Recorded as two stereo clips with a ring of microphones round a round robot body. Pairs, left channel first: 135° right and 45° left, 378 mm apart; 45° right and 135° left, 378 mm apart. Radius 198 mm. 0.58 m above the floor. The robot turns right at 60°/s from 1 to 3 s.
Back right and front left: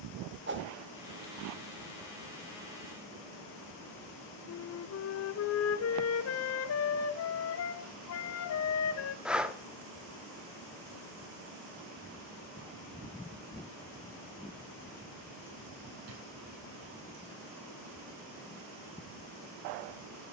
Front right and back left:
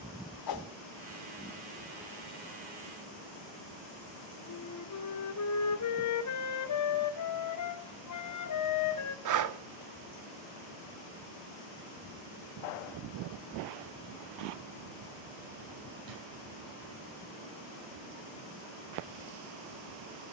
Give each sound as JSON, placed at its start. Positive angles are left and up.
{"t": 0.5, "sound": "a whoosh", "azimuth_deg": -15, "distance_m": 1.4}
{"t": 4.5, "sound": "a flute", "azimuth_deg": -85, "distance_m": 1.5}
{"t": 9.2, "sound": "breathing", "azimuth_deg": 130, "distance_m": 1.7}
{"t": 16.1, "sound": "a drawer", "azimuth_deg": 95, "distance_m": 9.0}